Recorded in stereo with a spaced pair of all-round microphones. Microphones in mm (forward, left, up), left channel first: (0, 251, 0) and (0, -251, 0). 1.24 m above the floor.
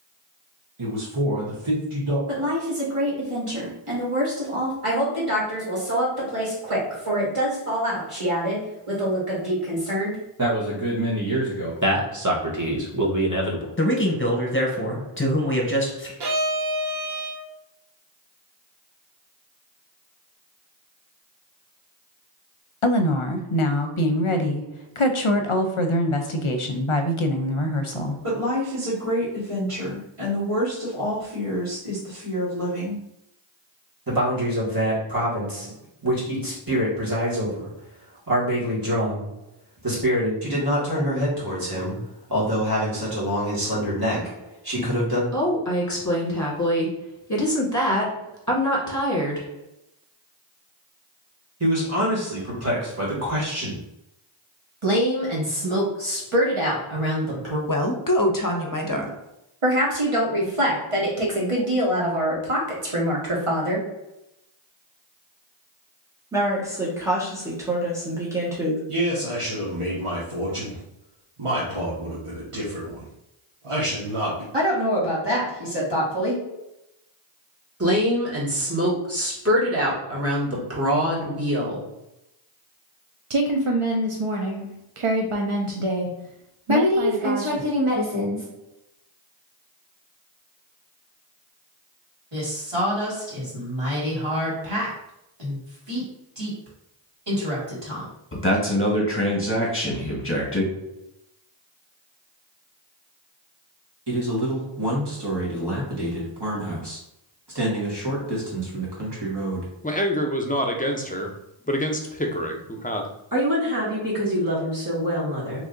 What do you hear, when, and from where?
0.8 s a man speaking: 60° right (ahead or behind), 1.0 m
2.3 s a woman speaking: 75° right (ahead or behind), 1.7 m
4.8 s a woman speaking: 75° right (ahead or behind), 1.9 m
10.4 s a man speaking: 35° right (ahead or behind), 1.1 m
11.8 s a man speaking: 35° right (ahead or behind), 0.9 m
13.8 s a man speaking: 25° left (ahead or behind), 0.9 m
16.2 s a violin: 50° right (ahead or behind), 0.5 m
22.8 s a woman speaking: 70° left (ahead or behind), 0.6 m
28.2 s a woman speaking: 85° right, 1.7 m
34.1 s a man speaking: 40° right (ahead or behind), 1.6 m
40.4 s a man speaking: 45° right (ahead or behind), 1.7 m
45.3 s a woman speaking: 35° left (ahead or behind), 1.3 m
51.6 s a man speaking: 30° right (ahead or behind), 1.6 m
54.8 s a woman speaking: 65° right (ahead or behind), 1.3 m
57.7 s a woman speaking: 40° left (ahead or behind), 0.6 m
59.6 s a woman speaking: 75° right (ahead or behind), 1.1 m
66.3 s a woman speaking: 5° right (ahead or behind), 1.1 m
68.9 s a man speaking: 70° right (ahead or behind), 1.0 m
74.5 s a woman speaking: 50° right (ahead or behind), 1.7 m
77.8 s a woman speaking: 25° right (ahead or behind), 1.4 m
83.3 s a woman speaking: 70° right (ahead or behind), 0.6 m
86.7 s a woman speaking: 65° right (ahead or behind), 1.7 m
92.3 s a woman speaking: 80° right, 2 m
98.3 s a man speaking: 25° left (ahead or behind), 1.4 m
104.1 s a man speaking: 50° right (ahead or behind), 1.5 m
109.8 s a man speaking: 15° left (ahead or behind), 0.5 m
113.3 s a woman speaking: 40° right (ahead or behind), 1.4 m